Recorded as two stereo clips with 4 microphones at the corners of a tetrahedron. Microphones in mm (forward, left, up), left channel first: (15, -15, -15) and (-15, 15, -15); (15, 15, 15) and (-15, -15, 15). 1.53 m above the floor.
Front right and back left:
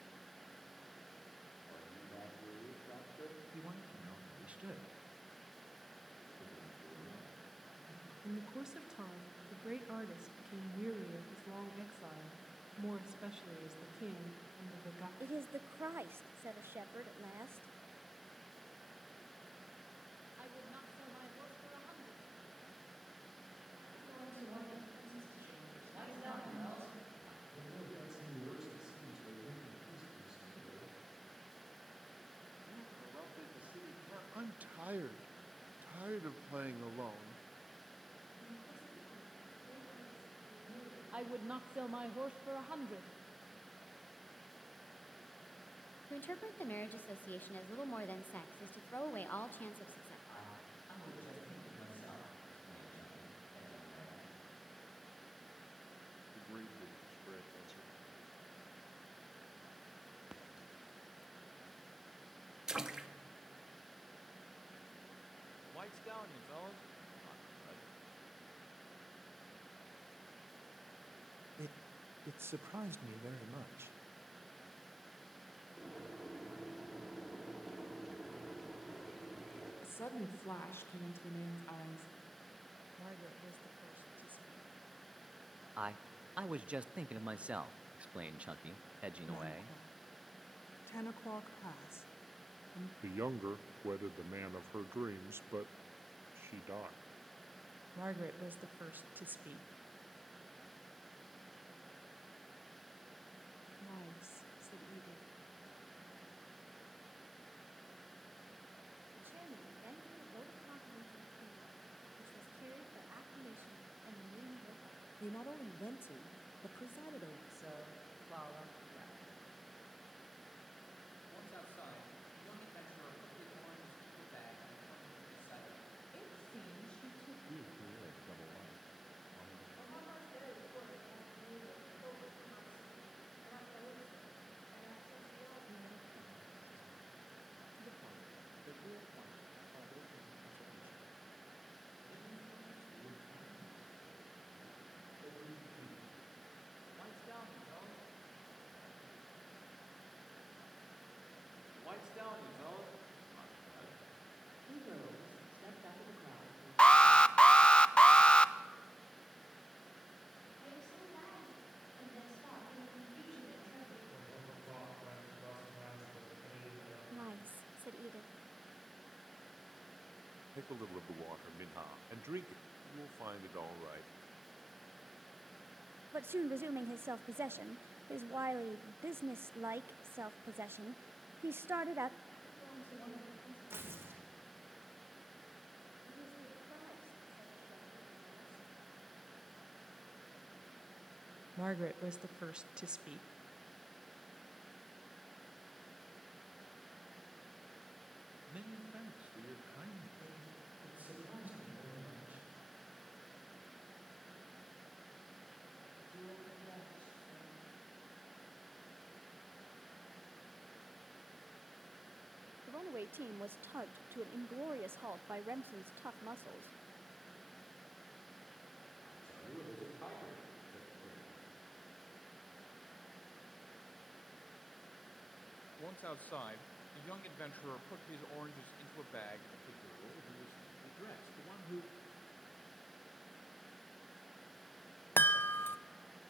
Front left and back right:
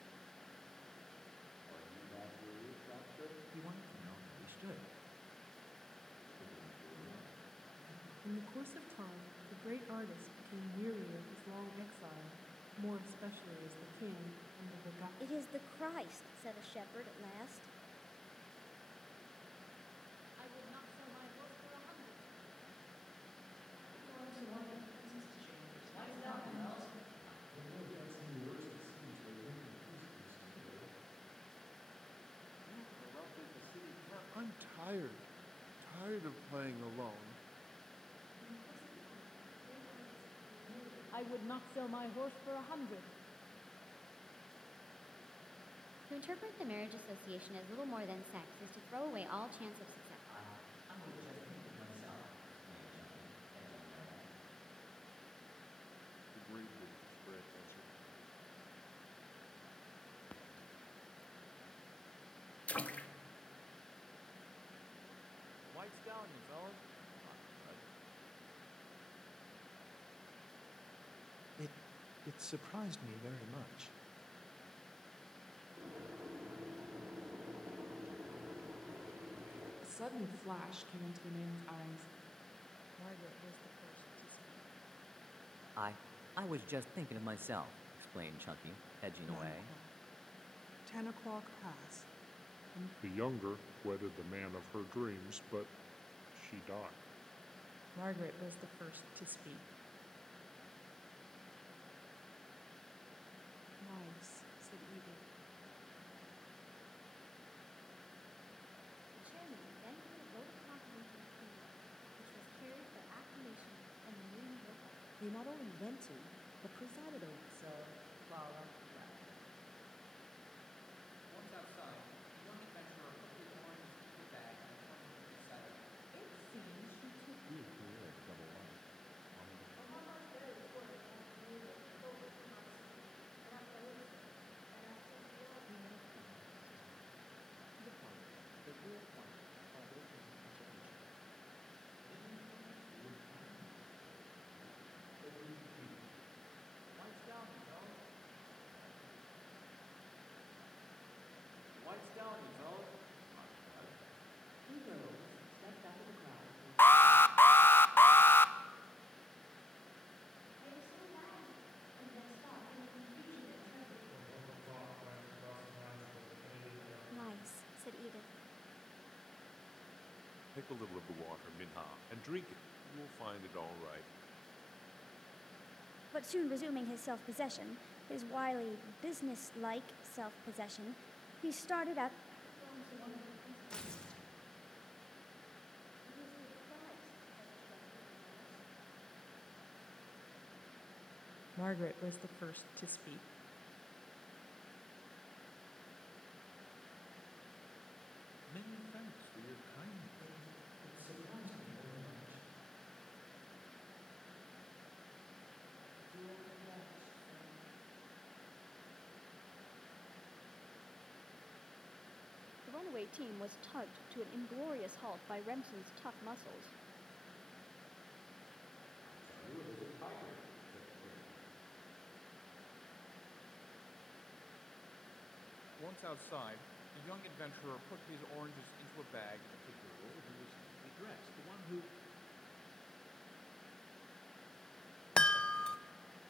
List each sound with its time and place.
1.7 s a man speaking: 25° right, 3.5 m
3.5 s a man speaking: 165° right, 1.6 m
6.3 s a man speaking: 45° left, 5 m
8.2 s a woman speaking: 150° right, 1.7 m
15.2 s a woman speaking: 140° left, 0.7 m
20.4 s a woman speaking: 175° right, 2.5 m
23.8 s a woman speaking: 135° left, 7 m
25.9 s a man speaking: 80° left, 8.5 m
27.5 s a man speaking: 145° right, 9 m
32.6 s a man speaking: 85° left, 3 m
34.3 s a man speaking: 175° right, 0.6 m
38.4 s a woman speaking: 45° right, 6 m
41.1 s a woman speaking: 70° left, 0.6 m
46.1 s a woman speaking: 85° right, 1.2 m
50.3 s a man speaking: 85° right, 9.5 m
56.3 s a man speaking: 50° left, 1.4 m
60.3 s a splash: 70° left, 1.1 m
65.7 s a man speaking: 120° right, 0.8 m
71.6 s a man speaking: 150° left, 0.8 m
75.8 s boiling: 140° right, 4.5 m
79.8 s a woman speaking: 60° right, 1.8 m
83.0 s a woman speaking: 95° left, 1.3 m
85.8 s a man speaking: 160° right, 0.5 m
89.3 s a woman speaking: 35° right, 0.7 m
93.0 s a man speaking: 150° left, 0.5 m
98.0 s a woman speaking: straight behind, 1.0 m
103.8 s a woman speaking: 40° right, 1.0 m
109.2 s a woman speaking: 170° left, 2 m
115.2 s a woman speaking: 25° right, 1.0 m
117.5 s a woman speaking: 140° right, 2 m
121.3 s a man speaking: 5° right, 4.5 m
126.1 s a woman speaking: 25° left, 2.5 m
127.5 s a man speaking: 145° right, 1.2 m
129.8 s a woman speaking: 5° left, 6.5 m
135.7 s a man speaking: 165° left, 1.9 m
142.0 s a man speaking: 160° left, 5.5 m
146.9 s a man speaking: 125° right, 3 m
151.8 s a man speaking: 150° right, 3.5 m
154.7 s a woman speaking: 175° right, 4 m
156.8 s an alarm: 20° left, 0.7 m
160.6 s a woman speaking: 40° left, 7 m
164.1 s a man speaking: 145° right, 5.5 m
167.1 s a woman speaking: 145° left, 0.6 m
170.6 s a man speaking: 130° left, 0.6 m
176.1 s a woman speaking: 130° left, 0.6 m
182.3 s a woman speaking: 90° right, 7 m
183.7 s tearing paper: 115° left, 1.8 m
186.1 s a woman speaking: 110° left, 4 m
191.6 s a woman speaking: 75° left, 0.7 m
198.4 s a man speaking: 80° left, 1.6 m
200.2 s a man speaking: 175° right, 6.5 m
205.9 s a woman speaking: 95° right, 8 m
212.7 s a woman speaking: 165° left, 0.6 m
219.0 s a man speaking: 30° left, 4.5 m
225.8 s a man speaking: 10° left, 0.7 m
229.7 s a man speaking: 25° right, 1.3 m
235.2 s a chime: 25° right, 0.7 m